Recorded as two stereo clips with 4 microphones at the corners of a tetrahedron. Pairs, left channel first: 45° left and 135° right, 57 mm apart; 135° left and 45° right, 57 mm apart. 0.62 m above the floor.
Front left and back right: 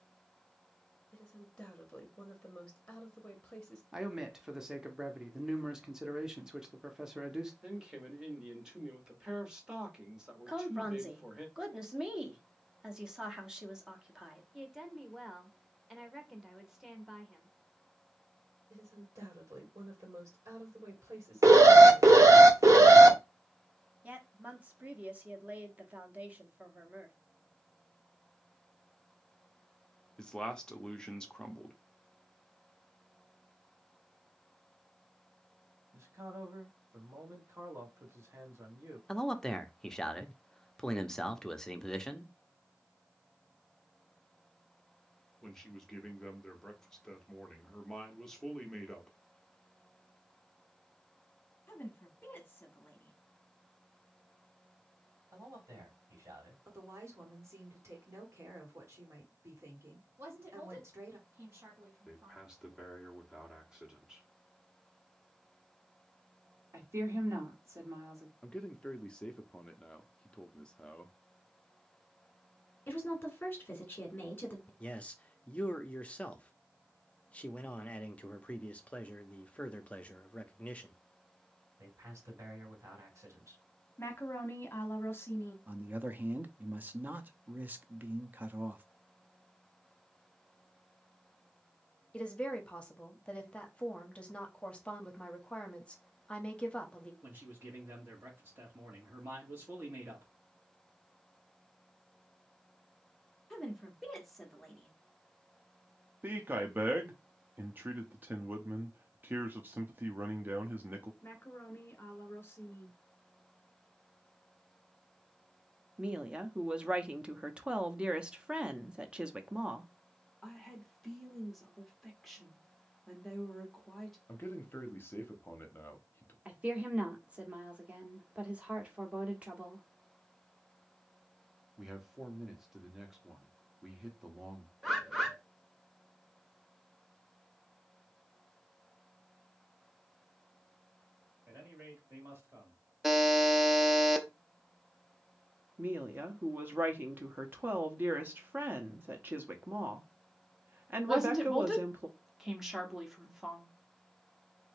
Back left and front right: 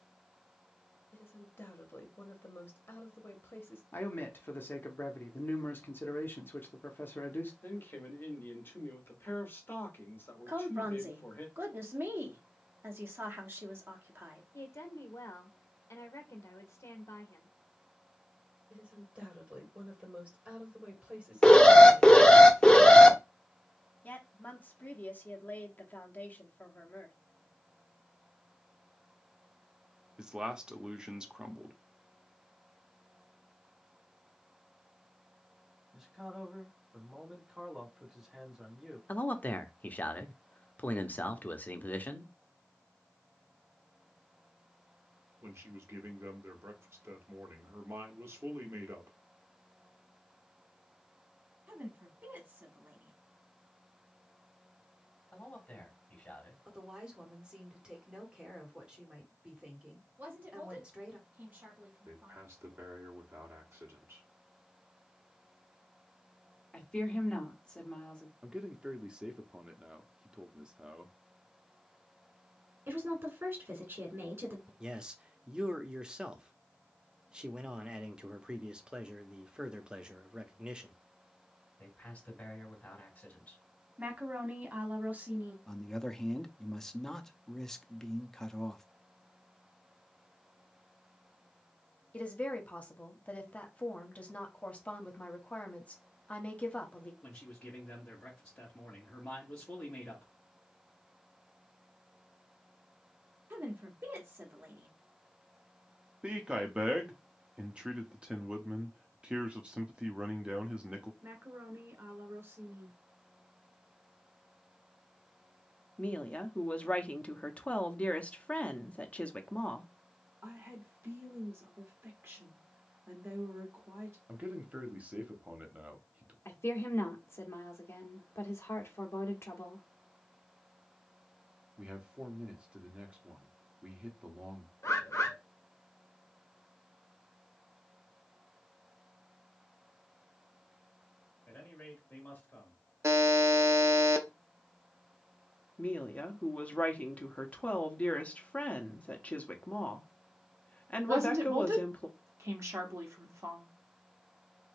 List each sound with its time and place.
1.1 s a woman speaking: 115° left, 0.9 m
3.9 s a man speaking: 150° left, 0.8 m
7.6 s a man speaking: 150° left, 1.3 m
10.5 s a woman speaking: 60° right, 1.0 m
14.5 s a woman speaking: 140° left, 1.1 m
18.7 s a woman speaking: 110° right, 1.7 m
21.4 s an alarm: 150° right, 0.8 m
24.0 s a woman speaking: 175° left, 1.0 m
30.2 s a man speaking: straight ahead, 0.7 m
35.9 s a man speaking: 120° right, 1.3 m
39.1 s a man speaking: 115° left, 0.6 m
45.4 s a man speaking: 35° right, 1.0 m
51.7 s a woman speaking: straight ahead, 1.2 m
55.3 s a man speaking: 160° right, 2 m
56.6 s a woman speaking: 115° right, 1.8 m
60.2 s a woman speaking: 95° right, 1.5 m
62.0 s a man speaking: 60° right, 1.5 m
66.7 s a woman speaking: 150° right, 1.8 m
68.4 s a man speaking: straight ahead, 0.5 m
72.9 s a woman speaking: 10° right, 1.6 m
74.8 s a man speaking: 10° left, 0.6 m
81.8 s a man speaking: 160° right, 2 m
84.0 s a woman speaking: 10° left, 1.0 m
85.7 s a man speaking: 150° right, 0.6 m
92.1 s a woman speaking: 95° left, 0.9 m
97.2 s a man speaking: 155° right, 1.6 m
103.5 s a woman speaking: 40° right, 1.1 m
106.2 s a man speaking: 100° right, 0.6 m
111.2 s a woman speaking: 5° right, 1.4 m
116.0 s a woman speaking: 170° left, 0.6 m
120.4 s a woman speaking: 40° right, 1.3 m
124.3 s a man speaking: 10° left, 0.8 m
126.5 s a woman speaking: 160° left, 1.3 m
131.8 s a man speaking: 60° right, 0.9 m
134.8 s a bird: 140° left, 1.0 m
141.5 s a man speaking: 170° right, 1.9 m
143.0 s a buzzer: 50° right, 0.6 m
145.8 s a woman speaking: 175° right, 0.8 m
151.1 s a woman speaking: 50° right, 1.1 m